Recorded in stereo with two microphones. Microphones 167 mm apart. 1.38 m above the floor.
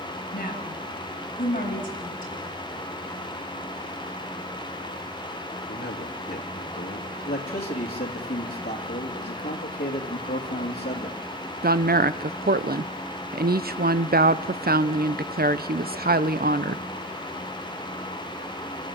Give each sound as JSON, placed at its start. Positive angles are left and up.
{"t": 0.3, "sound": "a woman speaking", "side_deg": 60, "distance_m": 6.0}
{"t": 5.7, "sound": "a man speaking", "side_deg": 85, "distance_m": 2.0}
{"t": 7.2, "sound": "a man speaking", "side_deg": 80, "distance_m": 2.5}
{"t": 11.6, "sound": "a woman speaking", "side_deg": -65, "distance_m": 0.7}